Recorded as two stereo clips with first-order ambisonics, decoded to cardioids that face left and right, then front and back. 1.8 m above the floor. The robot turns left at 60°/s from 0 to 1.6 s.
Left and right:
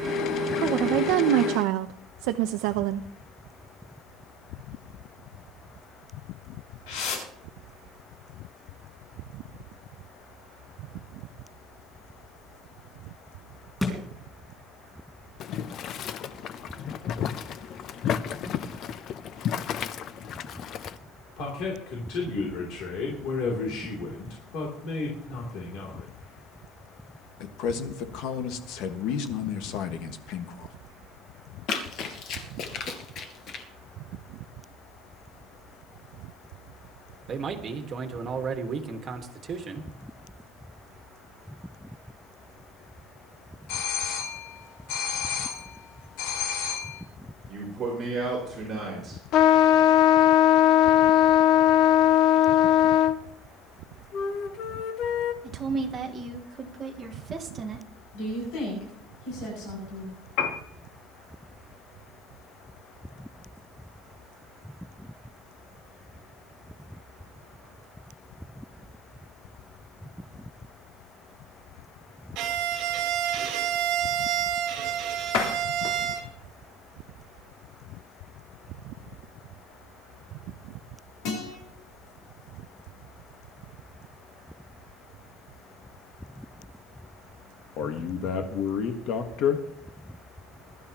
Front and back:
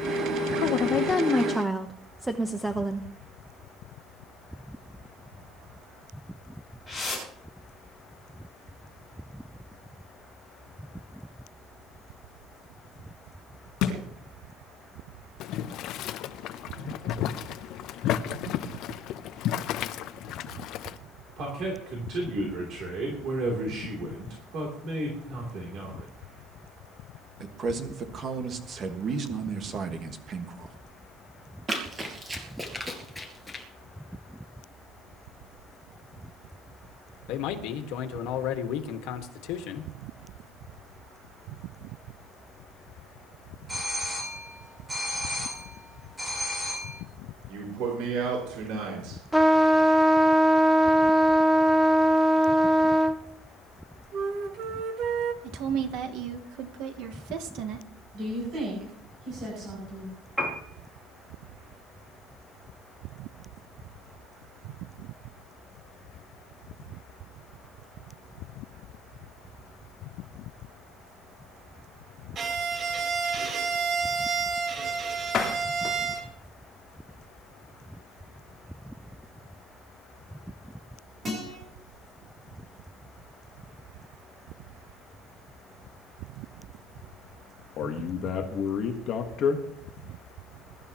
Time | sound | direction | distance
0.6 | a woman speaking | 35° right | 0.6 m
6.9 | a whoosh | 90° left | 7 m
13.8 | a thud | 5° left | 3.5 m
15.4 | boiling | 40° left | 0.6 m
21.4 | a man speaking | 130° left | 3 m
27.4 | a man speaking | 120° left | 1.5 m
31.7 | running footsteps | 115° left | 3 m
37.3 | a man speaking | 25° right | 1.5 m
43.7 | a doorbell | 95° left | 2.5 m
47.5 | a man speaking | 155° right | 5 m
49.3 | a trumpet | 90° left | 0.6 m
54.1 | a flute | 130° left | 1.1 m
55.4 | a woman speaking | 155° right | 1.5 m
58.1 | a woman speaking | 125° left | 7 m
60.4 | a piano | 90° left | 2.5 m
72.3 | a violin | 120° right | 3.5 m
75.3 | a door slam | 65° left | 3 m
81.2 | a guitar | 110° left | 6.5 m
87.8 | a man speaking | 50° left | 1.2 m